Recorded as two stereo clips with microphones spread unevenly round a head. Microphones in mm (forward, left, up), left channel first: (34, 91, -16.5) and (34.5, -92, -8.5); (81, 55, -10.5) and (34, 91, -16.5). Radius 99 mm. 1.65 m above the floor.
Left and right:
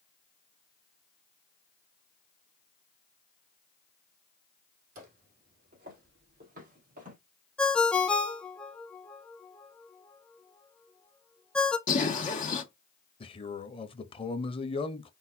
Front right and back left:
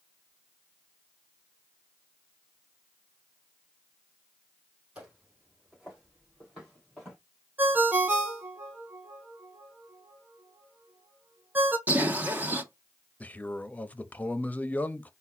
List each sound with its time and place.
5.0 s footsteps: 130° right, 3.5 m; by 7.2 s 115° right, 2.5 m
7.6 s a ringtone: 175° left, 0.7 m
11.9 s a bird: 95° left, 1.3 m
13.2 s a man speaking: 25° left, 0.8 m